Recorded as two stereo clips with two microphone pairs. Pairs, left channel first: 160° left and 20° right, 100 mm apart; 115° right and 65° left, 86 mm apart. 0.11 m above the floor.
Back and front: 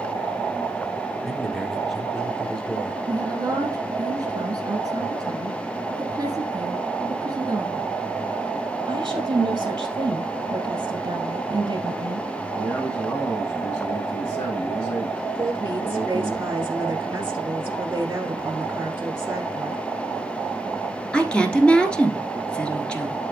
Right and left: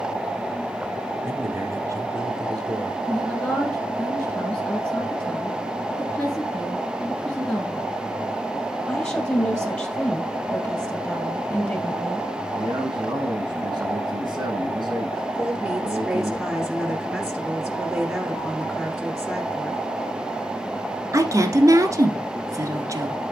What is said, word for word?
Maybe the bear should jump in through his door. When a large orange house outside the town, the peasant maid was alone. I shall do no such thing, protested Dolly indignantly. The other alone is on to the seven years old. Cold meats, raised pies, and other comestibles were laid out upon the carved oak sideboard. I can't imagine, said Ojo.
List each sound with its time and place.
1.2 s a man speaking: 55° left, 1.1 m; by 3.0 s 80° left, 1.7 m
3.1 s a woman speaking: 45° right, 2 m
8.9 s a woman speaking: 60° right, 2 m
12.6 s a man speaking: 95° left, 4.5 m
15.3 s a woman speaking: 25° right, 1.3 m
21.1 s a woman speaking: 85° left, 1.3 m